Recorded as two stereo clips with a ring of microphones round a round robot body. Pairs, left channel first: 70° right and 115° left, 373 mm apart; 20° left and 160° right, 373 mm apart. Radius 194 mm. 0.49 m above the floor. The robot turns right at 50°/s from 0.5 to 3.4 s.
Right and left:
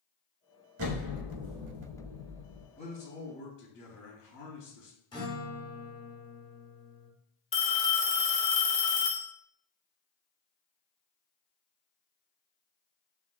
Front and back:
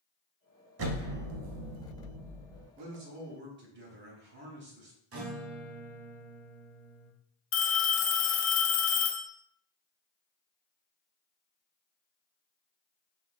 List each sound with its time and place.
0.8 s an explosion: 165° left, 0.7 m; by 2.7 s 100° right, 0.7 m
2.8 s a man speaking: 135° right, 0.8 m; by 5.0 s 105° right, 0.8 m
5.1 s a guitar: 140° right, 0.9 m
7.5 s a phone ringing: 5° right, 0.6 m